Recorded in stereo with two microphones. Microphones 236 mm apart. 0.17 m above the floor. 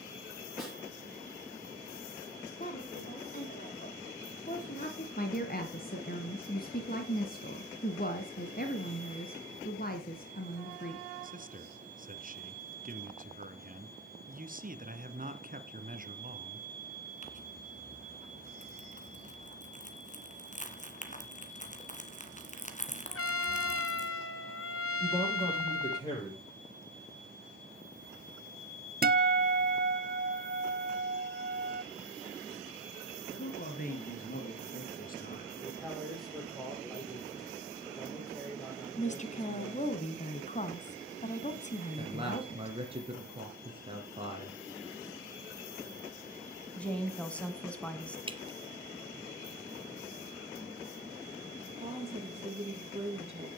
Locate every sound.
0.6 s a snare drum: centre (ahead or behind), 5.5 m
2.6 s a woman speaking: 35° left (ahead or behind), 9.5 m
5.2 s a woman speaking: 40° left (ahead or behind), 1.5 m
11.2 s a man speaking: 35° right (ahead or behind), 1.5 m
17.2 s crumpling: 30° left (ahead or behind), 2.5 m
23.1 s a trumpet: 70° left (ahead or behind), 0.6 m
25.0 s a man speaking: 15° left (ahead or behind), 7 m
29.0 s a guitar: 40° right (ahead or behind), 0.7 m
33.3 s a man speaking: 35° left (ahead or behind), 3.5 m
35.5 s a man speaking: centre (ahead or behind), 7.5 m
39.0 s a woman speaking: 30° left (ahead or behind), 1.6 m
42.0 s a man speaking: 25° right (ahead or behind), 3 m
46.8 s a woman speaking: 5° left (ahead or behind), 1.8 m
48.3 s dripping: 20° right (ahead or behind), 1.5 m
51.8 s a woman speaking: 25° right (ahead or behind), 4.5 m